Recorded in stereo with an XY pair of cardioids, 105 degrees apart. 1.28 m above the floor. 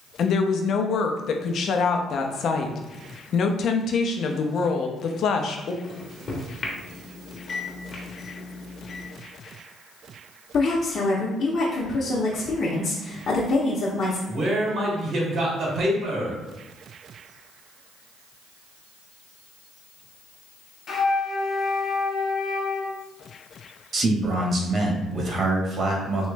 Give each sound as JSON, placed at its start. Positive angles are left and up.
{"t": 0.2, "sound": "a woman speaking", "azimuth_deg": 65, "distance_m": 0.6}
{"t": 5.8, "sound": "a microwave", "azimuth_deg": 45, "distance_m": 1.0}
{"t": 10.5, "sound": "a woman speaking", "azimuth_deg": 50, "distance_m": 0.9}
{"t": 14.3, "sound": "a man speaking", "azimuth_deg": -60, "distance_m": 1.7}
{"t": 20.9, "sound": "a flute", "azimuth_deg": 60, "distance_m": 0.8}
{"t": 23.9, "sound": "a man speaking", "azimuth_deg": -45, "distance_m": 1.4}